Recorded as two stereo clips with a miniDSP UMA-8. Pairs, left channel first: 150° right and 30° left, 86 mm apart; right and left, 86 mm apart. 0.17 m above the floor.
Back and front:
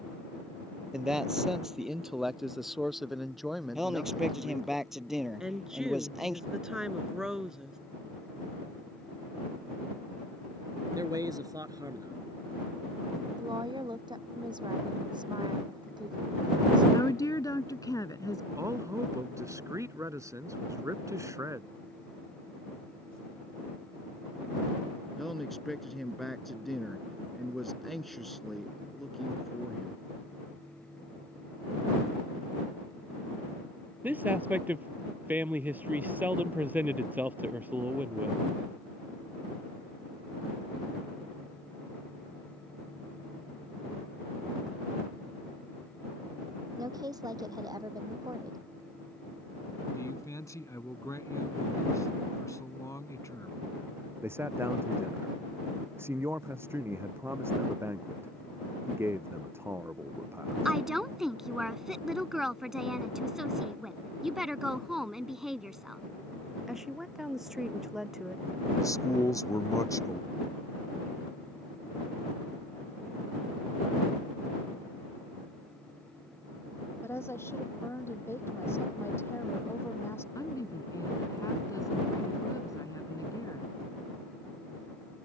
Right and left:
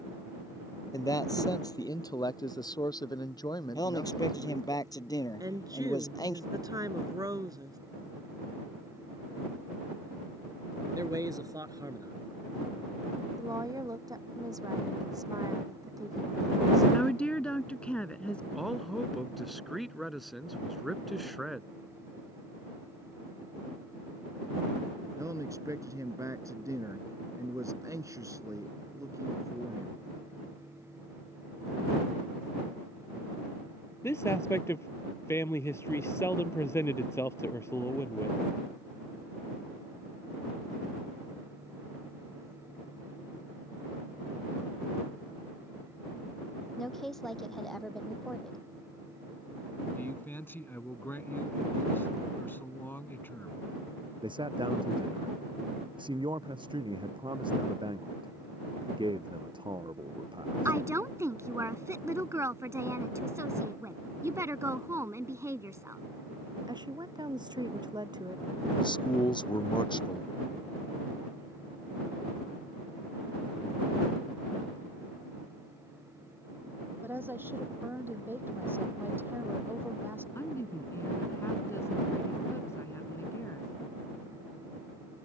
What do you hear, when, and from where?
0.9 s a man speaking: 50° right; by 4.8 s 60° right
3.8 s a man speaking: 55° right
5.4 s a woman speaking: 110° left
10.9 s a man speaking: 55° left
13.4 s a woman speaking: 50° left
16.9 s a woman speaking: 165° right
18.6 s a man speaking: straight ahead
25.2 s a man speaking: 125° left
34.0 s a man speaking: 35° right
46.8 s a woman speaking: 5° right
50.0 s a man speaking: 140° right
54.2 s a man speaking: 90° left
60.6 s a woman speaking: 110° left
66.7 s a woman speaking: 115° left
68.8 s a man speaking: 105° right
77.0 s a woman speaking: 155° left
80.3 s a woman speaking: 130° right